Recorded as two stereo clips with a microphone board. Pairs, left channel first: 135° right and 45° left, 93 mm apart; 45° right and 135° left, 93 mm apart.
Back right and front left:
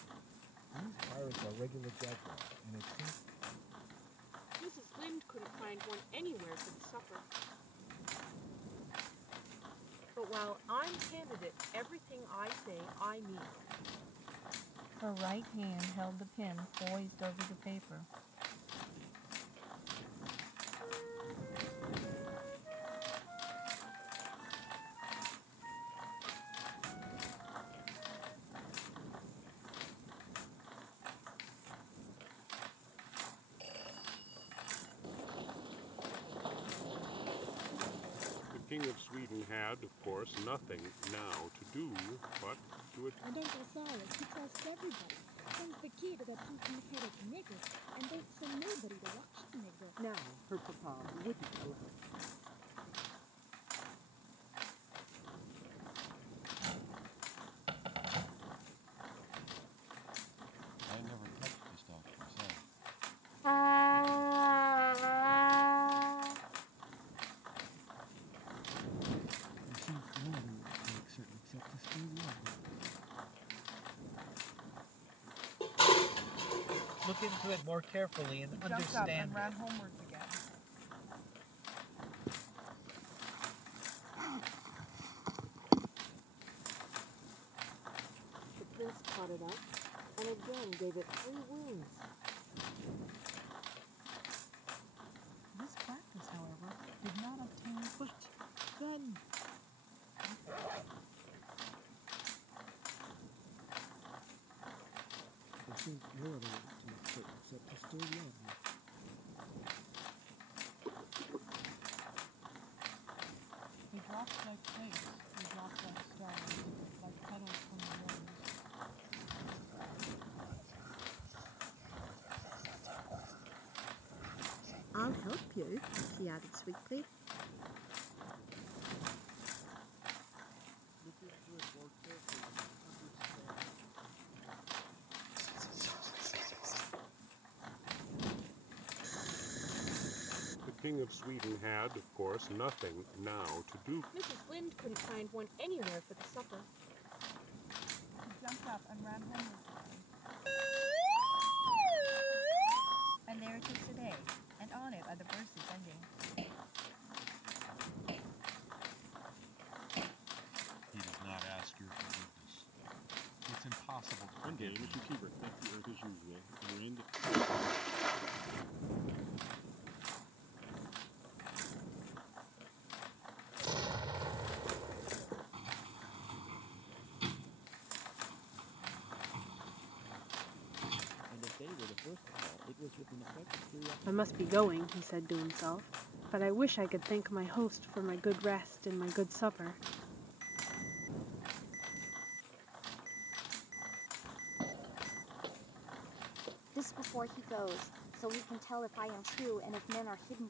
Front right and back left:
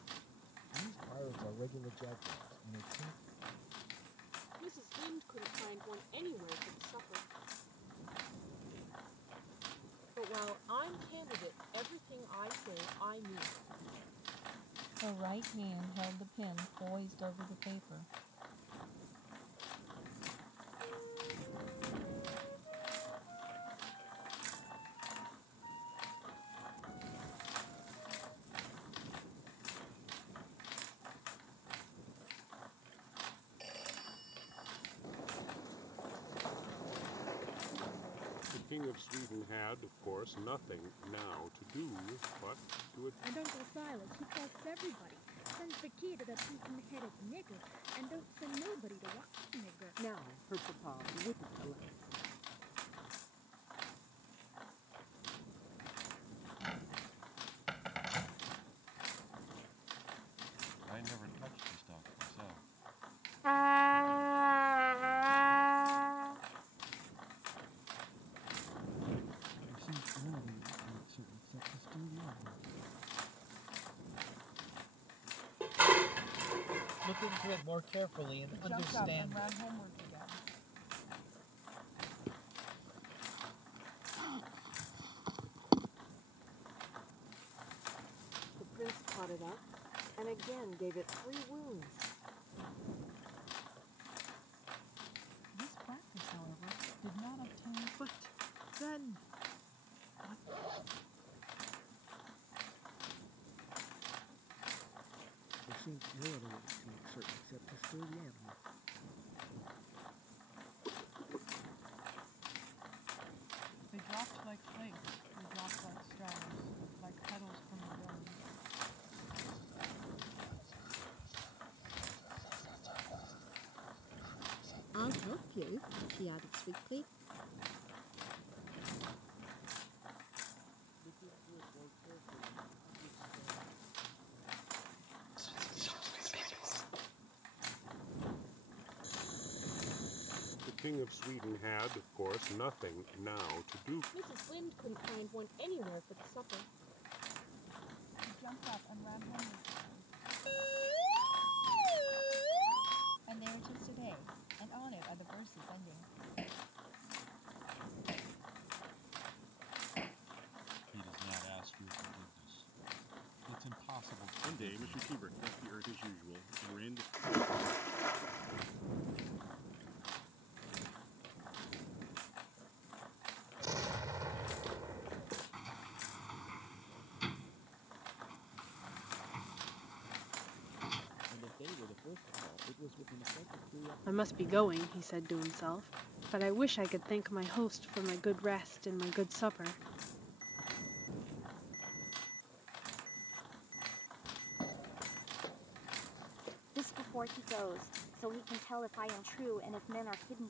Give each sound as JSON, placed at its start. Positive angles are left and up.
{"t": 0.7, "sound": "a man speaking", "azimuth_deg": -15}
{"t": 4.6, "sound": "a woman speaking", "azimuth_deg": 150}
{"t": 10.2, "sound": "a woman speaking", "azimuth_deg": 115}
{"t": 15.0, "sound": "a woman speaking", "azimuth_deg": 115}
{"t": 20.8, "sound": "a flute", "azimuth_deg": -65}
{"t": 33.6, "sound": "a phone ringing", "azimuth_deg": 45}
{"t": 35.0, "sound": "footsteps", "azimuth_deg": 5}
{"t": 38.5, "sound": "a man speaking", "azimuth_deg": -65}
{"t": 43.2, "sound": "a woman speaking", "azimuth_deg": 60}
{"t": 50.0, "sound": "a woman speaking", "azimuth_deg": 10}
{"t": 56.6, "sound": "a cupboard door", "azimuth_deg": 40}
{"t": 60.9, "sound": "a man speaking", "azimuth_deg": 55}
{"t": 63.4, "sound": "a trumpet", "azimuth_deg": -145}
{"t": 69.7, "sound": "a man speaking", "azimuth_deg": 140}
{"t": 75.6, "sound": "dishes clattering", "azimuth_deg": -155}
{"t": 77.0, "sound": "a man speaking", "azimuth_deg": -35}
{"t": 78.5, "sound": "a woman speaking", "azimuth_deg": -35}
{"t": 82.3, "sound": "a zipper", "azimuth_deg": 95}
{"t": 88.6, "sound": "a woman speaking", "azimuth_deg": 40}
{"t": 95.5, "sound": "a woman speaking", "azimuth_deg": -5}
{"t": 98.0, "sound": "a woman speaking", "azimuth_deg": 35}
{"t": 100.5, "sound": "a zipper", "azimuth_deg": 115}
{"t": 105.7, "sound": "a man speaking", "azimuth_deg": 30}
{"t": 110.8, "sound": "a rattle", "azimuth_deg": 10}
{"t": 113.9, "sound": "a woman speaking", "azimuth_deg": 40}
{"t": 118.9, "sound": "whispering", "azimuth_deg": -10}
{"t": 124.9, "sound": "a woman speaking", "azimuth_deg": -70}
{"t": 131.0, "sound": "a man speaking", "azimuth_deg": -55}
{"t": 135.4, "sound": "whispering", "azimuth_deg": 55}
{"t": 136.9, "sound": "a thud", "azimuth_deg": -70}
{"t": 139.0, "sound": "boiling", "azimuth_deg": -45}
{"t": 140.7, "sound": "a man speaking", "azimuth_deg": 0}
{"t": 144.1, "sound": "a woman speaking", "azimuth_deg": -45}
{"t": 148.3, "sound": "a woman speaking", "azimuth_deg": -20}
{"t": 150.5, "sound": "a siren", "azimuth_deg": -40}
{"t": 153.3, "sound": "a woman speaking", "azimuth_deg": -30}
{"t": 156.4, "sound": "hammering", "azimuth_deg": 30}
{"t": 160.9, "sound": "a man speaking", "azimuth_deg": 125}
{"t": 164.4, "sound": "a man speaking", "azimuth_deg": 40}
{"t": 167.1, "sound": "a splash", "azimuth_deg": -55}
{"t": 173.6, "sound": "an explosion", "azimuth_deg": 85}
{"t": 175.5, "sound": "a sliding door", "azimuth_deg": 45}
{"t": 181.3, "sound": "a man speaking", "azimuth_deg": -60}
{"t": 184.1, "sound": "a woman speaking", "azimuth_deg": 40}
{"t": 190.4, "sound": "a ringtone", "azimuth_deg": -10}
{"t": 194.2, "sound": "footsteps", "azimuth_deg": 0}
{"t": 196.8, "sound": "a woman speaking", "azimuth_deg": -100}